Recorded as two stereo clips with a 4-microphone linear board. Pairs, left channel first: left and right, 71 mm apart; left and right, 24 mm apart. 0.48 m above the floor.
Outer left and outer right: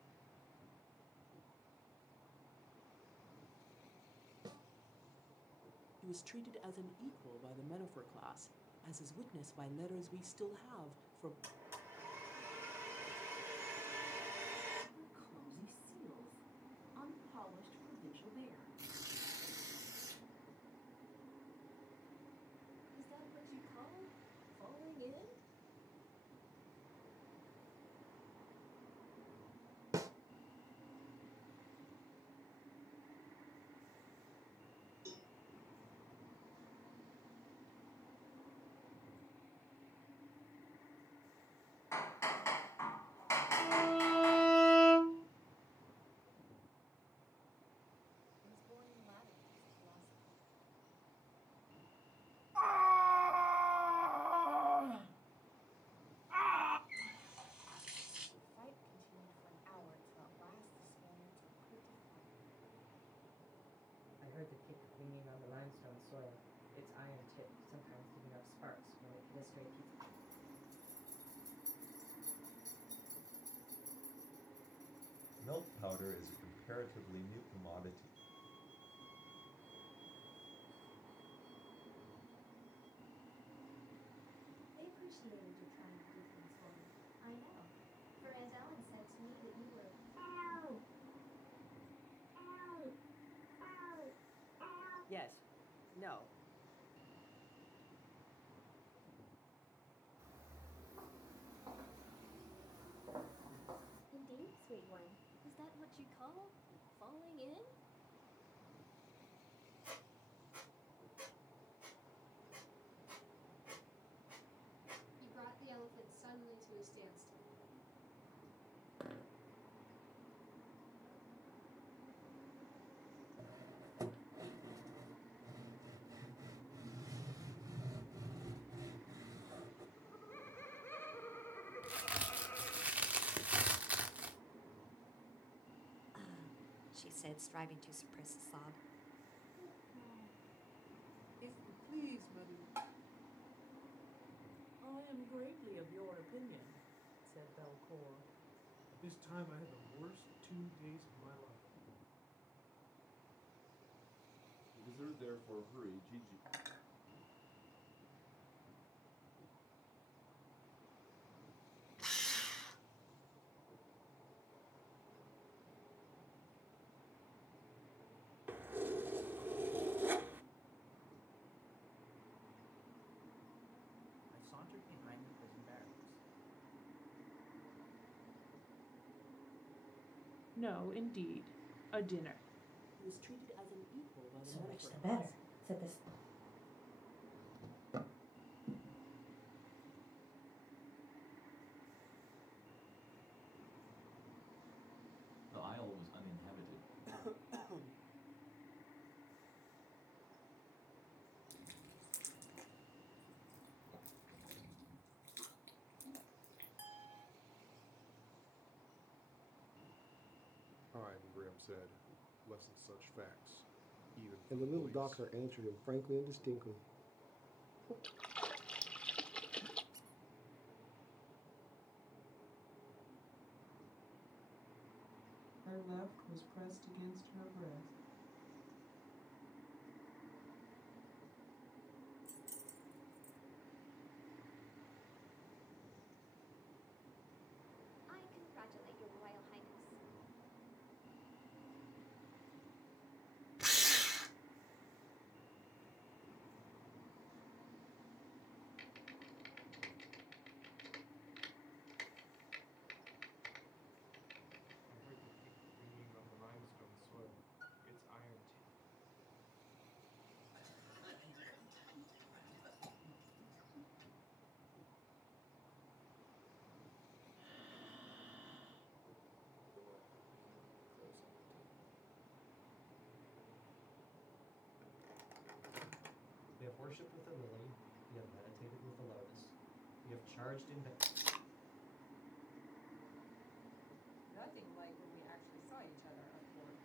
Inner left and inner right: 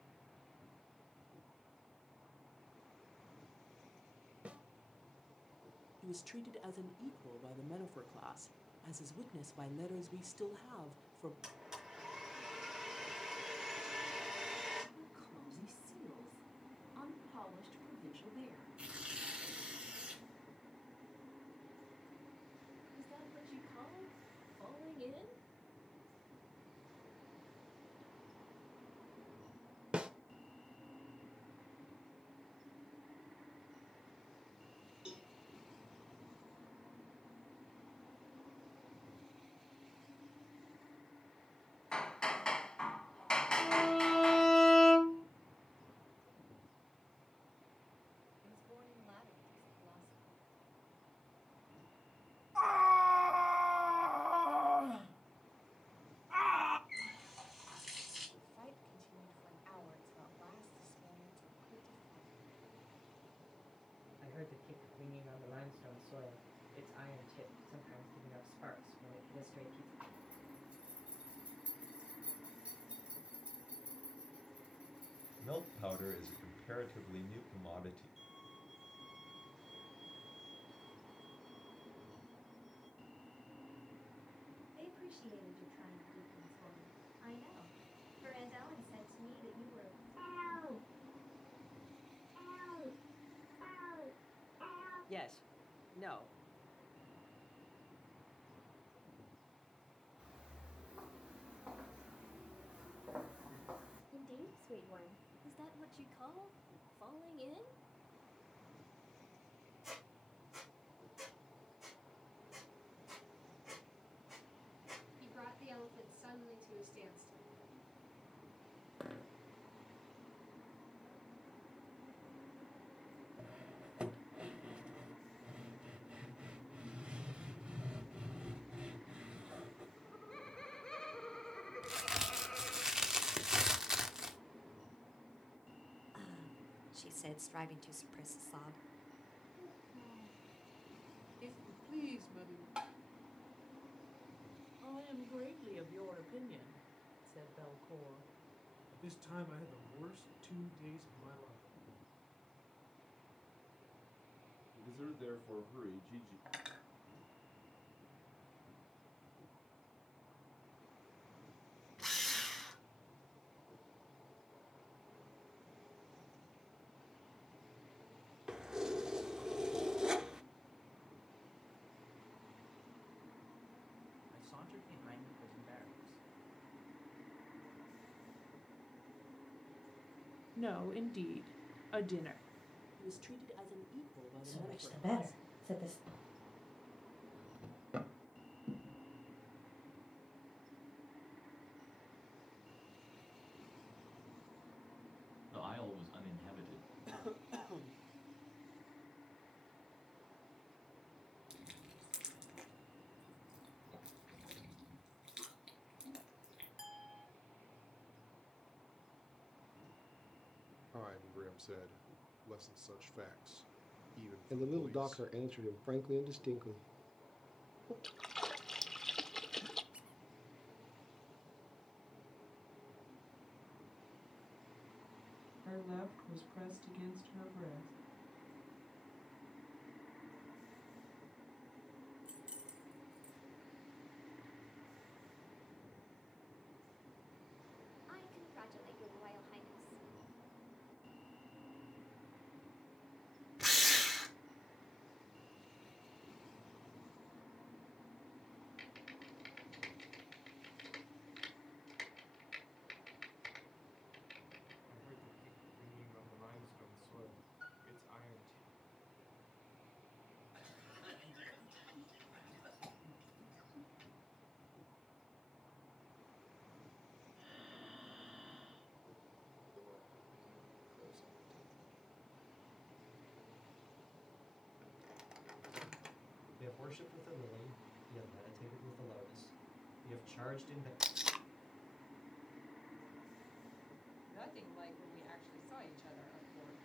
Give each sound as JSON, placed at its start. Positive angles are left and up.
{"t": 4.5, "sound": "a snare drum", "side_deg": -80, "distance_m": 0.7}
{"t": 6.0, "sound": "a woman speaking", "side_deg": -5, "distance_m": 0.9}
{"t": 11.4, "sound": "a blender", "side_deg": -35, "distance_m": 5.0}
{"t": 14.9, "sound": "a woman speaking", "side_deg": -25, "distance_m": 4.0}
{"t": 18.8, "sound": "tearing paper", "side_deg": -55, "distance_m": 4.0}
{"t": 22.9, "sound": "a woman speaking", "side_deg": -50, "distance_m": 5.5}
{"t": 29.9, "sound": "a snare drum", "side_deg": -55, "distance_m": 1.0}
{"t": 35.0, "sound": "a cowbell", "side_deg": -45, "distance_m": 4.5}
{"t": 41.9, "sound": "hammering", "side_deg": 40, "distance_m": 1.1}
{"t": 43.6, "sound": "a violin", "side_deg": -5, "distance_m": 2.5}
{"t": 48.4, "sound": "a woman speaking", "side_deg": -45, "distance_m": 2.5}
{"t": 52.5, "sound": "a scream", "side_deg": -20, "distance_m": 0.7}
{"t": 56.9, "sound": "a running tap", "side_deg": -10, "distance_m": 2.5}
{"t": 58.4, "sound": "a woman speaking", "side_deg": 25, "distance_m": 2.0}
{"t": 64.2, "sound": "a man speaking", "side_deg": -40, "distance_m": 3.0}
{"t": 70.0, "sound": "a zipper", "side_deg": -70, "distance_m": 4.0}
{"t": 75.4, "sound": "a man speaking", "side_deg": 40, "distance_m": 1.5}
{"t": 78.2, "sound": "a violin", "side_deg": -20, "distance_m": 5.5}
{"t": 84.8, "sound": "a woman speaking", "side_deg": -70, "distance_m": 3.5}
{"t": 90.0, "sound": "a cat meowing", "side_deg": -30, "distance_m": 5.0}
{"t": 95.1, "sound": "a man speaking", "side_deg": 30, "distance_m": 0.8}
{"t": 100.2, "sound": "footsteps", "side_deg": -40, "distance_m": 4.5}
{"t": 104.1, "sound": "a woman speaking", "side_deg": 20, "distance_m": 1.3}
{"t": 105.4, "sound": "a woman speaking", "side_deg": -10, "distance_m": 1.1}
{"t": 109.8, "sound": "a squeak", "side_deg": -20, "distance_m": 3.0}
{"t": 115.2, "sound": "a woman speaking", "side_deg": -70, "distance_m": 4.5}
{"t": 119.0, "sound": "a dropped coin", "side_deg": -5, "distance_m": 1.1}
{"t": 123.4, "sound": "cutlery clinking", "side_deg": -60, "distance_m": 1.2}
{"t": 130.0, "sound": "laughter", "side_deg": 30, "distance_m": 0.9}
{"t": 131.8, "sound": "a crack", "side_deg": -25, "distance_m": 1.0}
{"t": 136.1, "sound": "a woman speaking", "side_deg": 5, "distance_m": 1.0}
{"t": 139.5, "sound": "a child speaking", "side_deg": -25, "distance_m": 4.5}
{"t": 141.4, "sound": "a woman speaking", "side_deg": -40, "distance_m": 1.5}
{"t": 142.8, "sound": "tapping", "side_deg": -40, "distance_m": 0.9}
{"t": 144.8, "sound": "a woman speaking", "side_deg": -40, "distance_m": 1.7}
{"t": 148.9, "sound": "a man speaking", "side_deg": -25, "distance_m": 1.5}
{"t": 154.8, "sound": "a man speaking", "side_deg": -5, "distance_m": 4.0}
{"t": 156.5, "sound": "cutlery clinking", "side_deg": -45, "distance_m": 1.8}
{"t": 162.0, "sound": "a drill", "side_deg": 10, "distance_m": 1.5}
{"t": 168.5, "sound": "keys jangling", "side_deg": -30, "distance_m": 0.6}
{"t": 174.3, "sound": "a man speaking", "side_deg": -30, "distance_m": 2.5}
{"t": 180.6, "sound": "a woman speaking", "side_deg": 10, "distance_m": 0.7}
{"t": 183.0, "sound": "a woman speaking", "side_deg": -25, "distance_m": 1.2}
{"t": 184.4, "sound": "a woman speaking", "side_deg": -20, "distance_m": 2.5}
{"t": 186.1, "sound": "a drawer", "side_deg": -65, "distance_m": 0.9}
{"t": 188.7, "sound": "a thud", "side_deg": -60, "distance_m": 3.0}
{"t": 195.5, "sound": "a man speaking", "side_deg": -60, "distance_m": 4.0}
{"t": 197.1, "sound": "a cough", "side_deg": -45, "distance_m": 0.9}
{"t": 201.5, "sound": "crushing", "side_deg": -40, "distance_m": 3.0}
{"t": 206.8, "sound": "a clink", "side_deg": -30, "distance_m": 1.9}
{"t": 210.9, "sound": "a man speaking", "side_deg": -30, "distance_m": 0.8}
{"t": 214.5, "sound": "a man speaking", "side_deg": -40, "distance_m": 0.9}
{"t": 218.0, "sound": "a splash", "side_deg": 15, "distance_m": 0.5}
{"t": 219.9, "sound": "a squeak", "side_deg": -65, "distance_m": 0.7}
{"t": 225.7, "sound": "a woman speaking", "side_deg": -75, "distance_m": 4.0}
{"t": 232.2, "sound": "keys jangling", "side_deg": -50, "distance_m": 1.0}
{"t": 238.1, "sound": "a woman speaking", "side_deg": -15, "distance_m": 1.7}
{"t": 243.6, "sound": "a drill", "side_deg": -5, "distance_m": 1.3}
{"t": 248.8, "sound": "typing on a keyboard", "side_deg": 0, "distance_m": 2.5}
{"t": 254.9, "sound": "a man speaking", "side_deg": 0, "distance_m": 4.0}
{"t": 257.6, "sound": "a piano", "side_deg": -55, "distance_m": 5.0}
{"t": 260.5, "sound": "a cough", "side_deg": -65, "distance_m": 4.5}
{"t": 267.4, "sound": "breathing", "side_deg": -25, "distance_m": 3.5}
{"t": 269.8, "sound": "a microwave", "side_deg": -30, "distance_m": 0.9}
{"t": 276.6, "sound": "a man speaking", "side_deg": 20, "distance_m": 3.0}
{"t": 281.0, "sound": "tape being pulled", "side_deg": -30, "distance_m": 0.6}
{"t": 284.3, "sound": "a woman speaking", "side_deg": 40, "distance_m": 1.6}